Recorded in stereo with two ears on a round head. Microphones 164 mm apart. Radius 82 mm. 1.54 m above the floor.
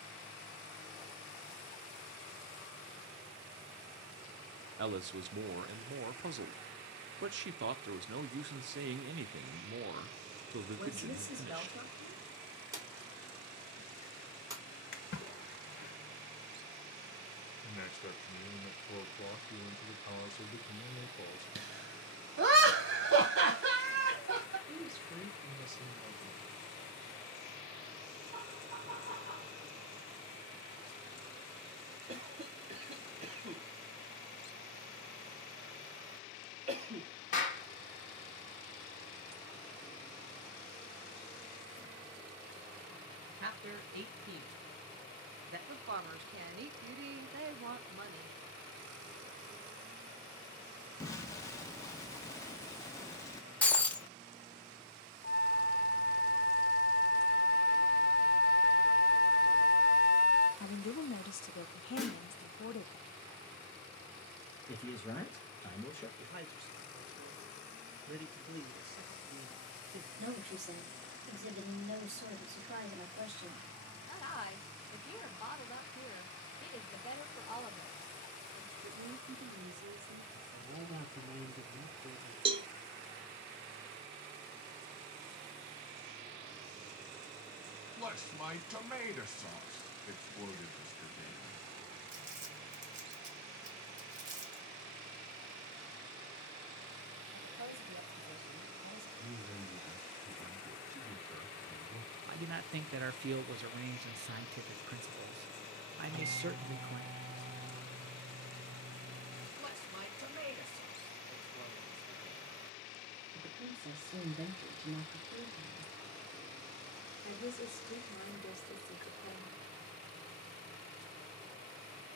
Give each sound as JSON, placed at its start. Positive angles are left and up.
{"t": 4.8, "sound": "a man speaking", "side_deg": -65, "distance_m": 0.5}
{"t": 10.8, "sound": "a woman speaking", "side_deg": -40, "distance_m": 3.5}
{"t": 12.7, "sound": "a drawer", "side_deg": -20, "distance_m": 1.9}
{"t": 14.9, "sound": "a splash", "side_deg": 55, "distance_m": 1.0}
{"t": 17.6, "sound": "a man speaking", "side_deg": 50, "distance_m": 0.8}
{"t": 21.6, "sound": "laughter", "side_deg": -80, "distance_m": 0.9}
{"t": 24.7, "sound": "a woman speaking", "side_deg": -50, "distance_m": 3.0}
{"t": 28.3, "sound": "laughter", "side_deg": -45, "distance_m": 1.4}
{"t": 32.1, "sound": "a cough", "side_deg": -35, "distance_m": 1.2}
{"t": 37.3, "sound": "a clap", "side_deg": 45, "distance_m": 1.2}
{"t": 43.4, "sound": "a man speaking", "side_deg": -55, "distance_m": 1.5}
{"t": 45.7, "sound": "a woman speaking", "side_deg": -65, "distance_m": 0.6}
{"t": 51.0, "sound": "an explosion", "side_deg": 15, "distance_m": 0.7}
{"t": 53.6, "sound": "breaking glass", "side_deg": 5, "distance_m": 0.6}
{"t": 55.2, "sound": "a flute", "side_deg": 50, "distance_m": 1.0}
{"t": 60.6, "sound": "a woman speaking", "side_deg": 75, "distance_m": 0.5}
{"t": 62.0, "sound": "a snare drum", "side_deg": 0, "distance_m": 0.9}
{"t": 64.7, "sound": "a man speaking", "side_deg": 10, "distance_m": 0.8}
{"t": 66.2, "sound": "a man speaking", "side_deg": -55, "distance_m": 1.4}
{"t": 70.2, "sound": "a woman speaking", "side_deg": -40, "distance_m": 1.9}
{"t": 74.1, "sound": "a woman speaking", "side_deg": 25, "distance_m": 1.3}
{"t": 78.8, "sound": "a woman speaking", "side_deg": -60, "distance_m": 0.7}
{"t": 80.3, "sound": "a man speaking", "side_deg": -35, "distance_m": 2.5}
{"t": 82.5, "sound": "a cowbell", "side_deg": -30, "distance_m": 0.5}
{"t": 88.0, "sound": "a man speaking", "side_deg": -5, "distance_m": 1.7}
{"t": 92.1, "sound": "crumpling", "side_deg": -45, "distance_m": 1.3}
{"t": 97.3, "sound": "a woman speaking", "side_deg": -70, "distance_m": 1.3}
{"t": 99.2, "sound": "a man speaking", "side_deg": -15, "distance_m": 1.5}
{"t": 102.3, "sound": "a man speaking", "side_deg": -60, "distance_m": 0.5}
{"t": 106.0, "sound": "a microwave", "side_deg": -35, "distance_m": 1.7}
{"t": 109.6, "sound": "a man speaking", "side_deg": -45, "distance_m": 3.5}
{"t": 113.3, "sound": "a woman speaking", "side_deg": -40, "distance_m": 1.3}
{"t": 117.2, "sound": "a woman speaking", "side_deg": 50, "distance_m": 1.3}